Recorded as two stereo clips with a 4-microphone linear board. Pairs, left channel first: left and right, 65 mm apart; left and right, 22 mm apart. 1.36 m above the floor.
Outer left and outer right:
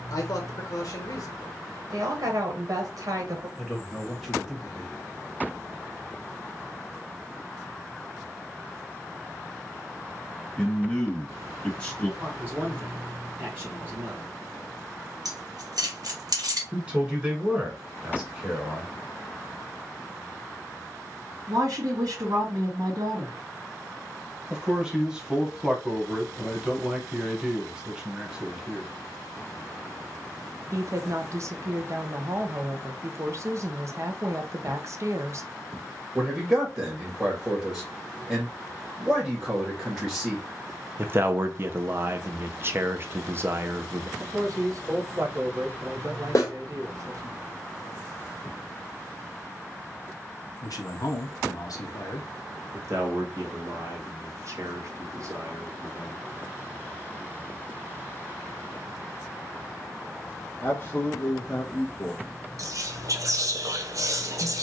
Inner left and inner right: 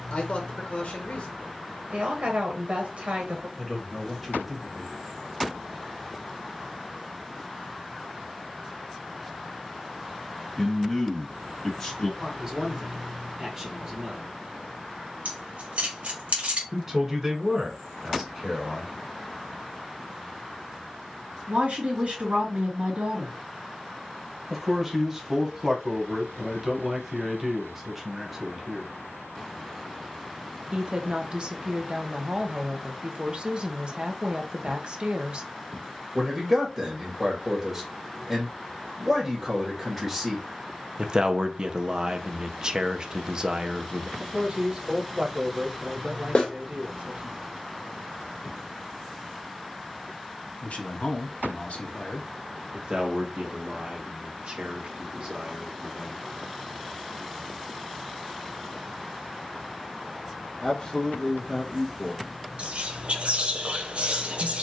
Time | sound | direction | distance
0.1 | a man speaking | 70° left (ahead or behind) | 0.9 m
1.9 | a woman speaking | 65° right (ahead or behind) | 1.1 m
3.6 | a man speaking | 10° left (ahead or behind) | 1.5 m
10.6 | a man speaking | 20° left (ahead or behind) | 2 m
12.2 | a man speaking | 35° right (ahead or behind) | 1.4 m
15.2 | keys jangling | 70° right (ahead or behind) | 1.5 m
16.7 | a man speaking | 20° right (ahead or behind) | 2 m
21.5 | a woman speaking | 80° right | 1.8 m
24.5 | a man speaking | 10° right (ahead or behind) | 1.3 m
30.7 | a woman speaking | 50° right (ahead or behind) | 0.7 m
36.1 | a man speaking | 25° right (ahead or behind) | 1.5 m
41.0 | a man speaking | 35° right (ahead or behind) | 0.7 m
44.2 | a man speaking | 50° right (ahead or behind) | 1.2 m
46.4 | a snare drum | 55° left (ahead or behind) | 1.9 m
50.6 | a man speaking | 65° left (ahead or behind) | 0.9 m
52.7 | a man speaking | 50° right (ahead or behind) | 1.3 m
60.6 | a man speaking | 30° left (ahead or behind) | 1.3 m
62.6 | whispering | 55° right (ahead or behind) | 1.0 m